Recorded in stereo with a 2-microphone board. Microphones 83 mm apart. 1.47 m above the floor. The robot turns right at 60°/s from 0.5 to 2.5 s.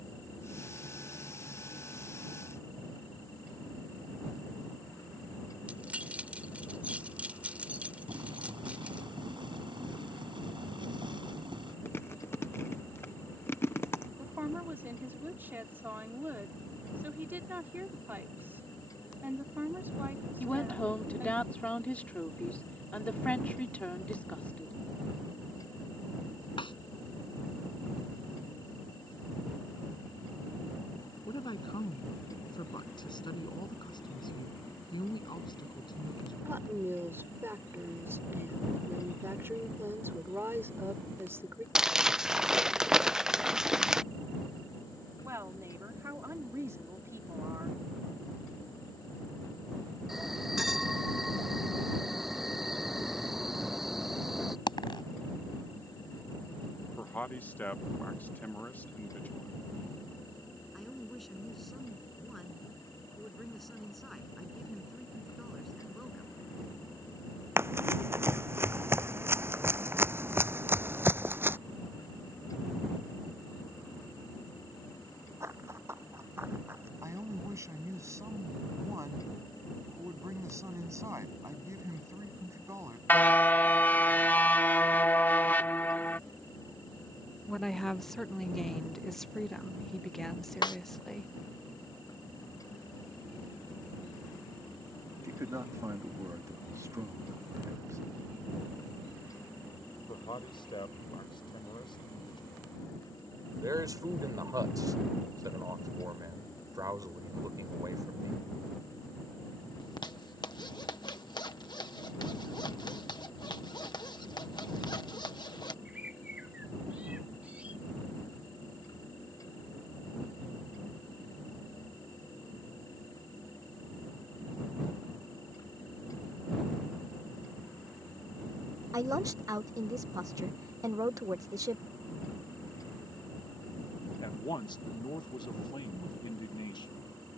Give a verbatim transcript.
Was in his woodshed sawing wood, so he did not hear the pipes. And the farmer's wife He went home to dance round his trophies, and the French returned disgusted. What have I come here for but to study all the customs here? The only obstacle to me is cotton mills, factories, and manufacturing plants would rise up as the Greek. Well, neighbor, how unreasonable people are. Her haughty step waxed timorous and vigilant. I only wish I knew someone who would bring the son inside. I'd give him three hundred dollars and welcome. I knew someone who would bring the son inside. I'd give him three hundred dollars. What I have certainly gained is freedom, he began seriously. He could not find a word that was strong enough to answer. Her haughty step waxed timorous and vigilant. There is food in the huts, said an ox-war man, drowsily looking away from me. I lunched out in this posture and rode towards the ship. At once the north was aflame with indignation.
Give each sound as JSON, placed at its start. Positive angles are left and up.
{"t": 5.7, "sound": "keys jangling", "side_deg": -15}
{"t": 8.1, "sound": "boiling", "side_deg": -75}
{"t": 11.8, "sound": "chewing", "side_deg": 30}
{"t": 14.2, "sound": "a woman speaking", "side_deg": -25}
{"t": 20.4, "sound": "a woman speaking", "side_deg": 20}
{"t": 26.6, "sound": "a snare drum", "side_deg": 85}
{"t": 31.3, "sound": "a woman speaking", "side_deg": 65}
{"t": 36.5, "sound": "a woman speaking", "side_deg": -30}
{"t": 41.8, "sound": "crumpling", "side_deg": -5}
{"t": 45.2, "sound": "a woman speaking", "side_deg": -35}
{"t": 50.1, "sound": "a bell", "side_deg": -5}
{"t": 54.7, "sound": "a dropped coin", "side_deg": 70}
{"t": 57.0, "sound": "a man speaking", "side_deg": 20}
{"t": 60.7, "sound": "a man speaking", "side_deg": 0}
{"t": 67.6, "sound": "running footsteps", "side_deg": -30}
{"t": 75.4, "sound": "running footsteps", "side_deg": -35}
{"t": 77.0, "sound": "a man speaking", "side_deg": -35}
{"t": 83.1, "sound": "a car horn", "side_deg": 25}
{"t": 87.5, "sound": "a woman speaking", "side_deg": 5}
{"t": 90.6, "sound": "a snare drum", "side_deg": 60}
{"t": 95.2, "sound": "a man speaking", "side_deg": -40}
{"t": 100.1, "sound": "a man speaking", "side_deg": 75}
{"t": 103.6, "sound": "a man speaking", "side_deg": -50}
{"t": 109.8, "sound": "a zipper", "side_deg": 60}
{"t": 115.8, "sound": "a bird", "side_deg": -15}
{"t": 128.9, "sound": "a woman speaking", "side_deg": -45}
{"t": 134.2, "sound": "a man speaking", "side_deg": 65}